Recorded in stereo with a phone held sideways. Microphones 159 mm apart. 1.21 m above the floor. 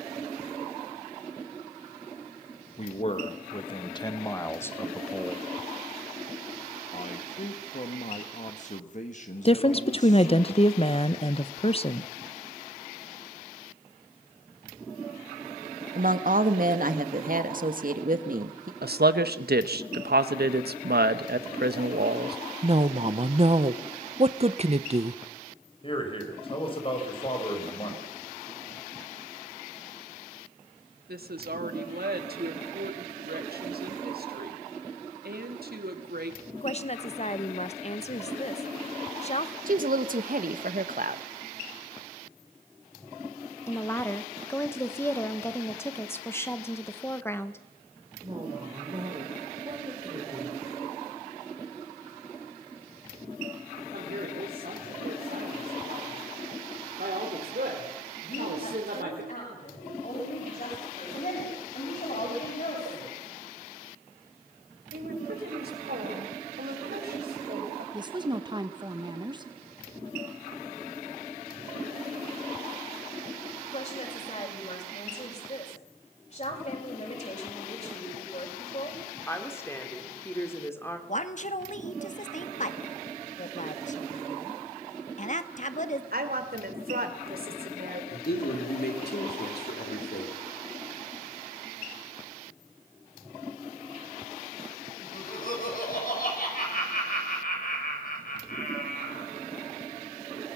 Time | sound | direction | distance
2.8 | a man speaking | 45° left (ahead or behind) | 2 m
6.9 | a man speaking | 50° left (ahead or behind) | 1.6 m
9.4 | a woman speaking | 40° left (ahead or behind) | 0.7 m
15.9 | a woman speaking | 60° right (ahead or behind) | 1.6 m
18.8 | a man speaking | 85° right | 1.3 m
22.6 | a woman speaking | 40° right (ahead or behind) | 1.0 m
25.8 | a man speaking | 35° left (ahead or behind) | 5 m
31.1 | a woman speaking | 75° right (ahead or behind) | 2.0 m
36.5 | a woman speaking | 45° left (ahead or behind) | 1.0 m
39.7 | a woman speaking | 60° right (ahead or behind) | 1.2 m
43.7 | a woman speaking | 15° left (ahead or behind) | 1.4 m
48.2 | a woman speaking | 30° right (ahead or behind) | 5.5 m
53.9 | a man speaking | 75° right (ahead or behind) | 3.5 m
58.2 | a woman speaking | 55° left (ahead or behind) | 8 m
64.9 | a woman speaking | 85° right | 7 m
67.9 | a woman speaking | 30° right (ahead or behind) | 1.1 m
73.6 | a woman speaking | 45° left (ahead or behind) | 6 m
79.3 | a woman speaking | 15° left (ahead or behind) | 3 m
81.1 | a woman speaking | 50° left (ahead or behind) | 1.5 m
86.1 | a woman speaking | 70° right (ahead or behind) | 3.5 m
88.1 | a man speaking | 80° left | 4 m
95.0 | laughter | 60° left (ahead or behind) | 7 m